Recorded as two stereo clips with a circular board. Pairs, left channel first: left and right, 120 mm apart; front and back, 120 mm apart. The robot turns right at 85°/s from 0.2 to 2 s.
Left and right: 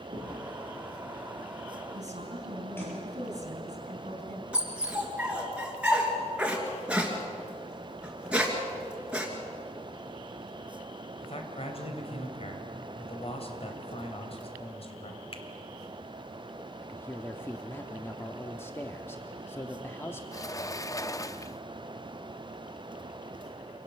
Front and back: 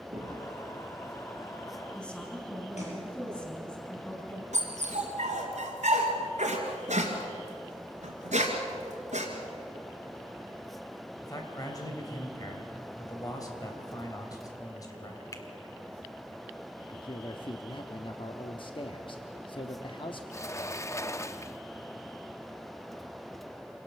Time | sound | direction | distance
0.1 | a crack | 135° right | 8 m
1.9 | a woman speaking | 85° right | 4.5 m
4.5 | a dog barking | 170° right | 3 m
11.2 | a man speaking | 60° left | 3 m
15.3 | a finger snap | 60° left | 1.6 m
16.8 | a man speaking | 25° left | 0.8 m
20.3 | a sliding door | 50° left | 0.5 m